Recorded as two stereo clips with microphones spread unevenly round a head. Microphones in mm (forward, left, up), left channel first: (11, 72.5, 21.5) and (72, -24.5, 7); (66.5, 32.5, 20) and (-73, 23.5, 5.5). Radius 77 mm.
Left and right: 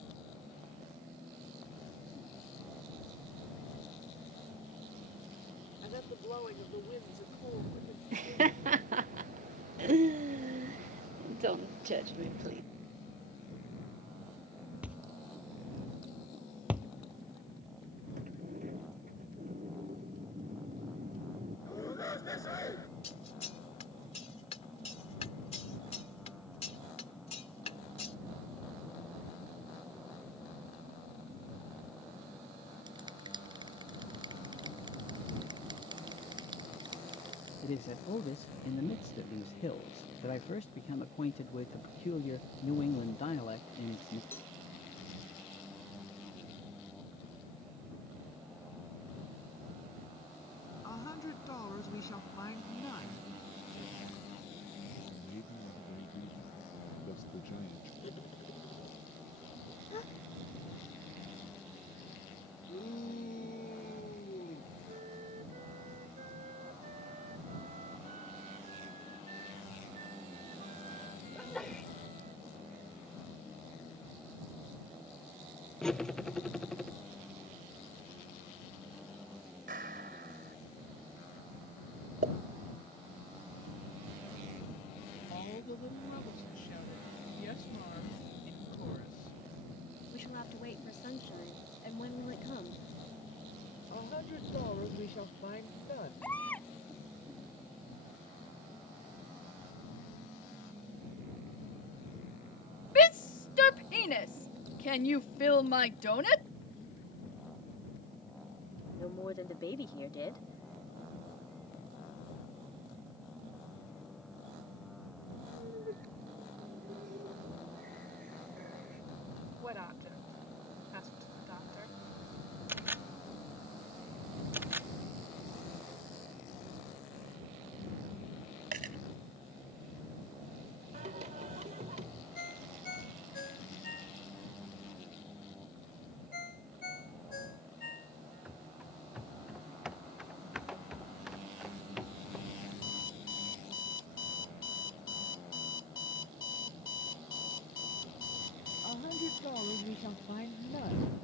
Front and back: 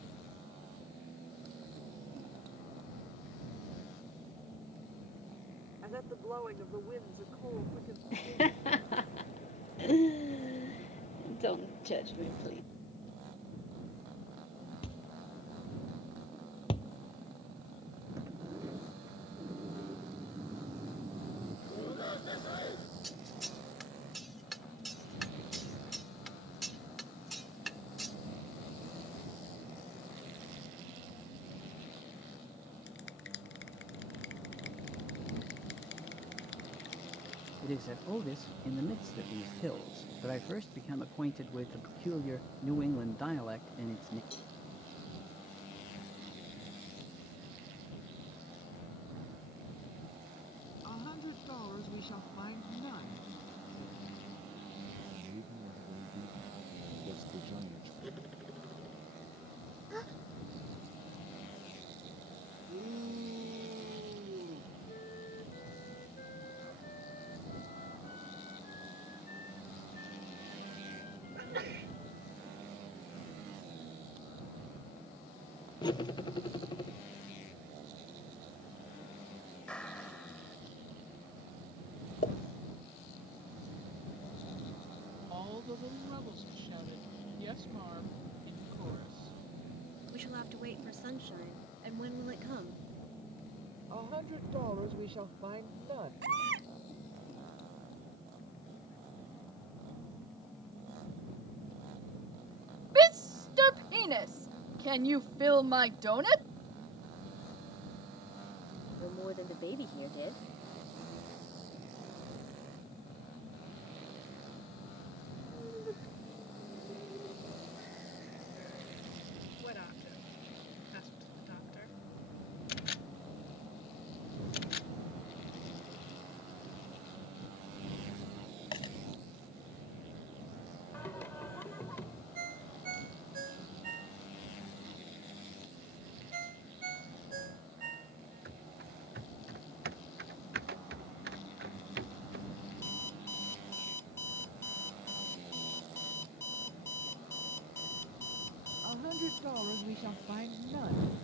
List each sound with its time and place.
5.8 s a woman speaking: 110° left
8.1 s laughter: 50° right
14.8 s a thud: 25° left
18.2 s a sliding door: 105° right
21.7 s a shout: 60° left
23.0 s scissors: 95° left
32.9 s a finger snap: 10° right
37.6 s a man speaking: 90° left
44.3 s a cowbell: 50° left
50.8 s a woman speaking: 60° left
55.0 s a man speaking: 135° left
58.0 s cutlery clinking: 95° left
59.9 s a gasp: 90° left
62.7 s a shout: 160° left
64.9 s a flute: 40° right
71.3 s a sneeze: 150° right
75.8 s cutlery clinking: 45° left
79.7 s a clap: 80° right
82.2 s a pop: 45° right
85.3 s a woman speaking: 130° left
90.1 s a woman speaking: 165° left
93.9 s a woman speaking: 130° left
96.2 s a baby crying: 160° right
103.0 s a shout: 125° left
109.0 s a woman speaking: 65° left
115.5 s laughter: 85° right
119.6 s a woman speaking: 10° left
122.7 s a camera shutter: 15° left
128.7 s a dropped coin: 55° right
130.9 s singing: 65° right
132.3 s a ringtone: 155° left
138.4 s running footsteps: 140° right; by 142.5 s 150° right
142.7 s an alarm clock: 75° left
148.8 s a woman speaking: 165° left